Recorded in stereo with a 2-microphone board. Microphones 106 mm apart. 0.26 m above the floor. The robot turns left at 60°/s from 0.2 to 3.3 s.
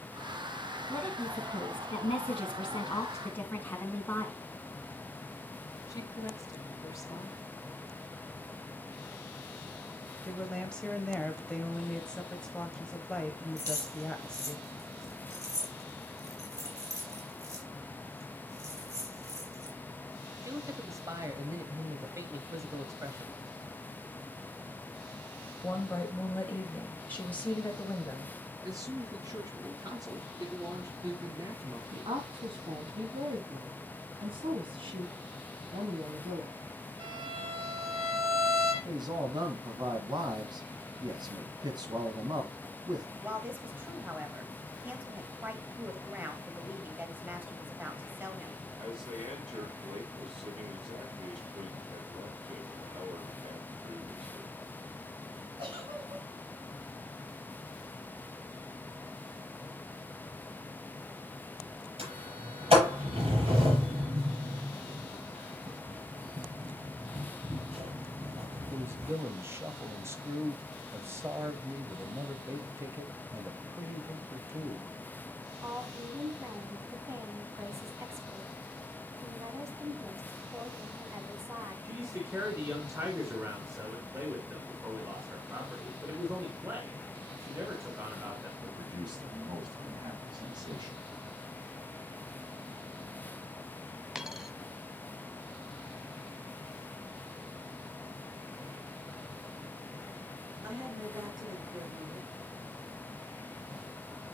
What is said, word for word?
Let it be supposed that messages were sent off to the different heavenly bodies. She corrects herself. There were lamps here and there, but they only made separate splotches of light in the dusky atmosphere. She looked up at the spire and lit it moon with a faintly quizzical expression. One bright moonlit evening, she was seated at the window. As soon as the church went council, it launched the matrimony. Officers friends rewarded me, and so was the shoot. Only on the door. It is all done to provide wives, yes, or pit swallow them up, with. While this was true, however, Hansel had quite good ground for believing that his master was about to sell him. As they entered, Blake was sitting exactly as Creighton had left him an hour and a half previously. Villains shuffle and screw, have starved me with another bait ticket and a pretty drink or two. All evening round with the family places expert. The letters and gifts poured in from every side. She used to carry the young tigers around so and play with them before we lost our property, but it was only play. She never took on about them. It produced the most unhappy sensation. I had no doubt to make for you.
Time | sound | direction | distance
0.9 | a woman speaking | 165° left | 2.5 m
5.9 | a woman speaking | 35° left (ahead or behind) | 1.9 m
10.2 | a woman speaking | 10° left (ahead or behind) | 1.0 m
13.6 | keys jangling | 35° right (ahead or behind) | 4 m
20.4 | a man speaking | 30° right (ahead or behind) | 1.0 m
25.6 | a woman speaking | 20° left (ahead or behind) | 1.6 m
28.6 | a man speaking | 40° right (ahead or behind) | 2.5 m
31.9 | a woman speaking | 65° right (ahead or behind) | 2.5 m
37.0 | a violin | 45° right (ahead or behind) | 6.5 m
38.8 | a man speaking | 50° right (ahead or behind) | 1.7 m
43.2 | a woman speaking | 20° right (ahead or behind) | 1.4 m
48.8 | a man speaking | 65° right (ahead or behind) | 4 m
55.6 | a giggle | 60° right (ahead or behind) | 3.5 m
62.0 | a sliding door | 80° right | 6 m
68.7 | a man speaking | 25° right (ahead or behind) | 1.1 m
75.6 | a woman speaking | 30° right (ahead or behind) | 2.5 m
81.8 | a man speaking | 25° right (ahead or behind) | 2.5 m
88.6 | a man speaking | 50° right (ahead or behind) | 3 m
94.2 | a dropped coin | 5° right (ahead or behind) | 0.8 m
100.6 | a woman speaking | 40° right (ahead or behind) | 4.5 m